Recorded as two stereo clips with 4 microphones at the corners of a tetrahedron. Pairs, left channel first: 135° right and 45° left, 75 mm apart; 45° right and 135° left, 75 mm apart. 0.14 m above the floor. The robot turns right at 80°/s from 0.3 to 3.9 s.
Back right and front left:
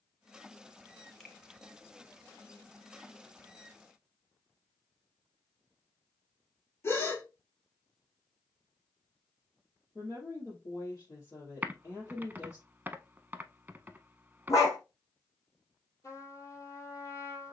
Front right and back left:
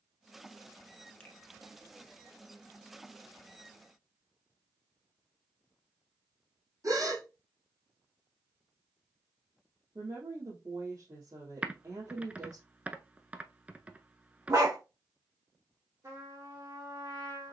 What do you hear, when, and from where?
1.2 s a finger snap: 55° right, 1.1 m; by 1.4 s 45° right, 1.1 m
6.8 s a gasp: 170° left, 2.5 m
9.9 s a woman speaking: 175° left, 3 m
11.6 s typing on a keyboard: 85° left, 0.6 m
14.5 s a dog barking: 175° left, 2.5 m
16.0 s a trumpet: straight behind, 4 m